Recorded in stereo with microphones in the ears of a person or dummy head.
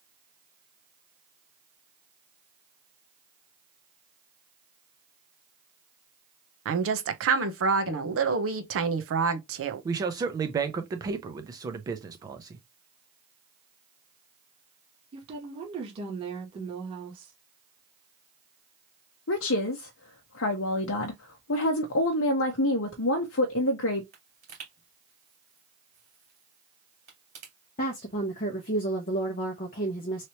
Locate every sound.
6.7 s a woman speaking: 65° right (ahead or behind), 0.8 m
9.8 s a man speaking: 20° right (ahead or behind), 0.6 m
15.1 s a woman speaking: 30° right (ahead or behind), 1.0 m
19.3 s a woman speaking: 60° left (ahead or behind), 0.6 m
24.1 s a pop: 45° right (ahead or behind), 2.0 m
27.8 s a woman speaking: 40° left (ahead or behind), 0.6 m